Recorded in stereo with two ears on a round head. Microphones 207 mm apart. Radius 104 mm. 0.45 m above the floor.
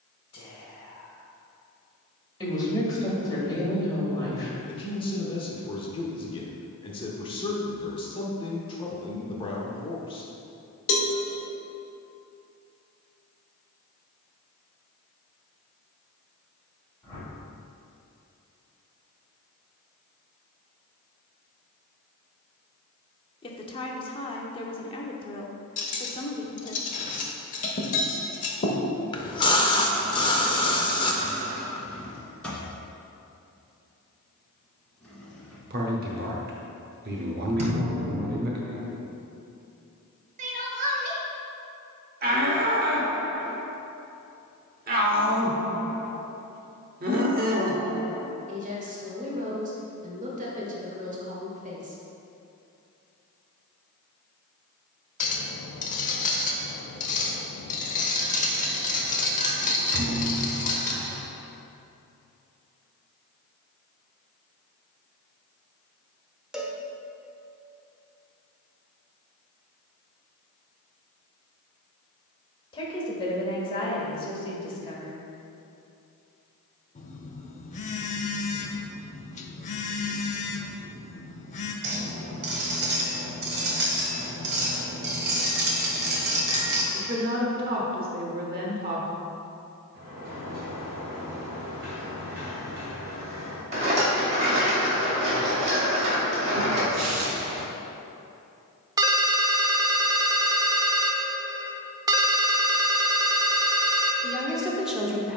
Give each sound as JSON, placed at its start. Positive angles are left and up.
{"t": 0.3, "sound": "whispering", "side_deg": 25, "distance_m": 2.0}
{"t": 2.4, "sound": "a woman speaking", "side_deg": 20, "distance_m": 2.0}
{"t": 4.7, "sound": "a man speaking", "side_deg": 20, "distance_m": 1.0}
{"t": 10.9, "sound": "a cowbell", "side_deg": 65, "distance_m": 1.1}
{"t": 17.0, "sound": "a whoosh", "side_deg": 15, "distance_m": 2.0}
{"t": 23.4, "sound": "a woman speaking", "side_deg": 25, "distance_m": 0.8}
{"t": 25.8, "sound": "cutlery clinking", "side_deg": 35, "distance_m": 1.0}
{"t": 29.1, "sound": "a splash", "side_deg": 20, "distance_m": 0.5}
{"t": 31.8, "sound": "a drawer", "side_deg": 5, "distance_m": 1.6}
{"t": 35.7, "sound": "a man speaking", "side_deg": -45, "distance_m": 0.9}
{"t": 37.6, "sound": "a thud", "side_deg": -30, "distance_m": 1.7}
{"t": 40.4, "sound": "crying", "side_deg": -35, "distance_m": 1.0}
{"t": 42.2, "sound": "a shout", "side_deg": -40, "distance_m": 1.2}
{"t": 48.5, "sound": "a woman speaking", "side_deg": -35, "distance_m": 1.4}
{"t": 55.2, "sound": "a clink", "side_deg": 35, "distance_m": 0.9}
{"t": 59.9, "sound": "a thud", "side_deg": -50, "distance_m": 1.8}
{"t": 66.5, "sound": "a cowbell", "side_deg": -5, "distance_m": 0.8}
{"t": 72.7, "sound": "a woman speaking", "side_deg": 25, "distance_m": 1.5}
{"t": 77.0, "sound": "a phone buzzing", "side_deg": 35, "distance_m": 0.7}
{"t": 81.8, "sound": "a clink", "side_deg": -45, "distance_m": 1.3}
{"t": 86.9, "sound": "a woman speaking", "side_deg": -40, "distance_m": 1.0}
{"t": 89.9, "sound": "a sliding door", "side_deg": -50, "distance_m": 2.0}
{"t": 93.7, "sound": "a rattle", "side_deg": -30, "distance_m": 2.5}
{"t": 96.9, "sound": "tearing paper", "side_deg": -80, "distance_m": 1.3}
{"t": 99.0, "sound": "a ringtone", "side_deg": -15, "distance_m": 0.5}
{"t": 104.2, "sound": "a woman speaking", "side_deg": 0, "distance_m": 0.8}